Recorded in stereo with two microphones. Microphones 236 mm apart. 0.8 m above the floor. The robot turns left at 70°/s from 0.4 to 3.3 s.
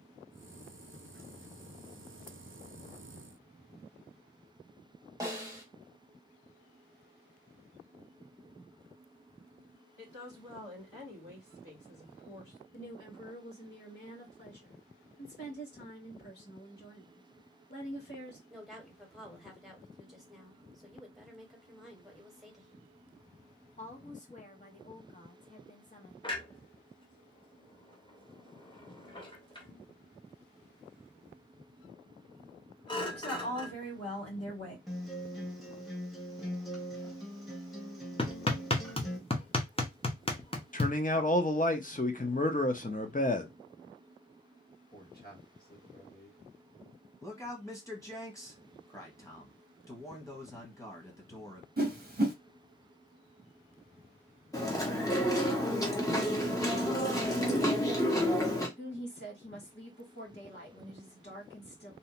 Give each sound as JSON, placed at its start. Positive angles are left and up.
{"t": 5.2, "sound": "a snare drum", "side_deg": -15, "distance_m": 1.0}
{"t": 10.0, "sound": "a woman speaking", "side_deg": 60, "distance_m": 2.0}
{"t": 12.7, "sound": "a woman speaking", "side_deg": 50, "distance_m": 1.6}
{"t": 18.5, "sound": "a woman speaking", "side_deg": 0, "distance_m": 1.1}
{"t": 23.8, "sound": "a woman speaking", "side_deg": 30, "distance_m": 0.8}
{"t": 26.2, "sound": "a clunk", "side_deg": 20, "distance_m": 1.0}
{"t": 33.0, "sound": "a woman speaking", "side_deg": 80, "distance_m": 1.8}
{"t": 34.9, "sound": "a guitar", "side_deg": 0, "distance_m": 0.9}
{"t": 38.2, "sound": "hammering", "side_deg": 25, "distance_m": 0.6}
{"t": 40.7, "sound": "a man speaking", "side_deg": 35, "distance_m": 0.6}
{"t": 44.9, "sound": "a man speaking", "side_deg": 40, "distance_m": 1.3}
{"t": 47.2, "sound": "a man speaking", "side_deg": 15, "distance_m": 1.2}
{"t": 51.8, "sound": "a whoosh", "side_deg": -40, "distance_m": 0.6}
{"t": 54.5, "sound": "chewing", "side_deg": 15, "distance_m": 0.9}
{"t": 58.8, "sound": "a woman speaking", "side_deg": 45, "distance_m": 1.8}